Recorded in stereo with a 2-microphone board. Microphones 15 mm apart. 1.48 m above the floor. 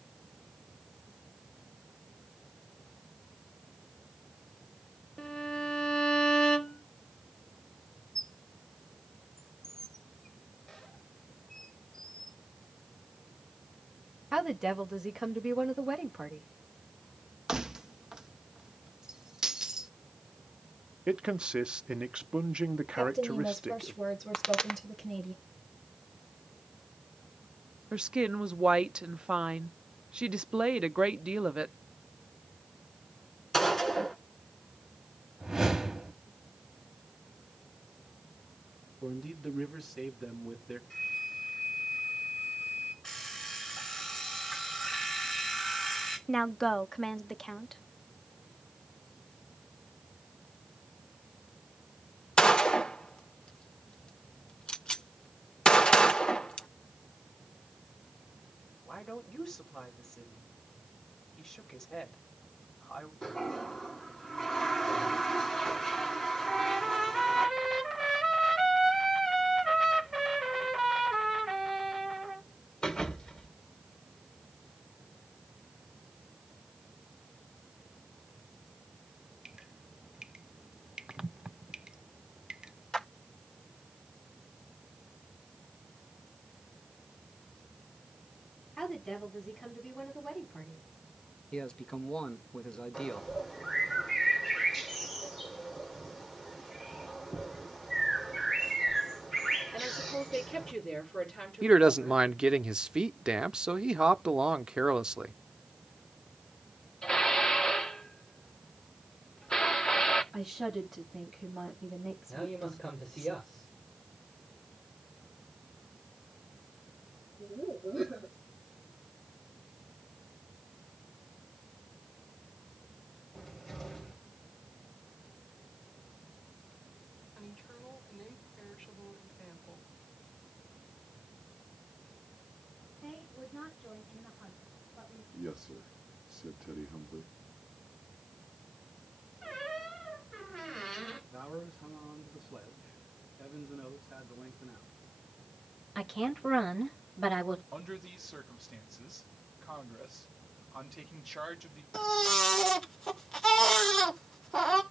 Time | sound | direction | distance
5.2 | a violin | 80° left | 1.5 m
8.2 | a squeak | 40° left (ahead or behind) | 0.7 m
14.3 | a woman speaking | 30° right (ahead or behind) | 1.9 m
17.5 | keys jangling | 45° right (ahead or behind) | 0.6 m
21.1 | a man speaking | 80° right | 0.6 m
23.0 | a woman speaking | 15° left (ahead or behind) | 6 m
24.3 | a pop | 60° left (ahead or behind) | 0.6 m
27.9 | a woman speaking | 75° right (ahead or behind) | 0.5 m
33.5 | a gunshot | 25° left (ahead or behind) | 3 m
35.4 | a whoosh | 35° right (ahead or behind) | 1.9 m
39.0 | a man speaking | 5° left (ahead or behind) | 3 m
40.9 | a flute | 45° left (ahead or behind) | 7.5 m
43.0 | an alarm clock | 35° left (ahead or behind) | 10 m
46.3 | a woman speaking | 25° left (ahead or behind) | 0.7 m
52.4 | a gunshot | 80° left | 1.0 m
58.9 | a woman speaking | 40° left (ahead or behind) | 3.5 m
63.2 | a toilet flushing | 35° left (ahead or behind) | 6.5 m
66.5 | a trumpet | centre (ahead or behind) | 3.5 m
72.8 | a thud | 60° left (ahead or behind) | 2.5 m
79.5 | dripping | 60° right (ahead or behind) | 0.7 m
82.9 | a clap | 40° left (ahead or behind) | 2.0 m
88.8 | a woman speaking | 40° left (ahead or behind) | 9 m
91.5 | a man speaking | 75° left (ahead or behind) | 1.2 m
92.9 | a bird | 5° left (ahead or behind) | 5 m
99.7 | a woman speaking | 35° left (ahead or behind) | 6 m
101.6 | a man speaking | 60° right (ahead or behind) | 0.6 m
107.0 | dishes clattering | 65° left (ahead or behind) | 2 m
110.3 | a woman speaking | 20° right (ahead or behind) | 3 m
112.3 | a man speaking | 35° left (ahead or behind) | 7.5 m
117.4 | laughter | 5° left (ahead or behind) | 5 m
123.3 | a cupboard door | 20° left (ahead or behind) | 2 m
127.3 | a woman speaking | 45° left (ahead or behind) | 4.5 m
133.0 | a woman speaking | 10° left (ahead or behind) | 6 m
135.3 | a man speaking | 35° right (ahead or behind) | 2.5 m
139.4 | a squeak | 25° left (ahead or behind) | 6 m
141.3 | a man speaking | 15° right (ahead or behind) | 3 m
145.9 | a woman speaking | 10° left (ahead or behind) | 2.5 m
147.7 | a man speaking | 5° right (ahead or behind) | 2.5 m
151.9 | a baby crying | 40° left (ahead or behind) | 2.5 m